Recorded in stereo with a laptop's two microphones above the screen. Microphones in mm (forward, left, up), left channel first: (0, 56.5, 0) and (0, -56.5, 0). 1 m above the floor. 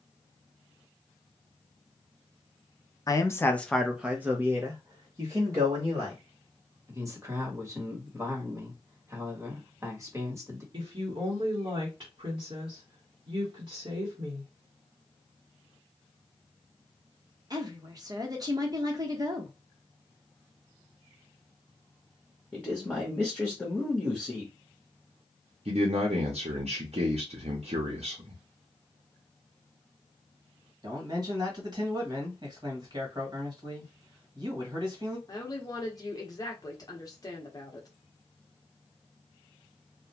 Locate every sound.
3.1 s a man speaking: 35° left (ahead or behind), 0.5 m; by 6.2 s 40° right (ahead or behind), 1.5 m
6.9 s a man speaking: 25° right (ahead or behind), 1.3 m
10.7 s a woman speaking: 55° right (ahead or behind), 1.3 m
17.5 s a woman speaking: 35° right (ahead or behind), 1.1 m
22.5 s a man speaking: 10° left (ahead or behind), 1.1 m
25.6 s a man speaking: 70° right (ahead or behind), 0.6 m
30.8 s a man speaking: 40° right (ahead or behind), 1.6 m
35.3 s a woman speaking: 35° left (ahead or behind), 0.8 m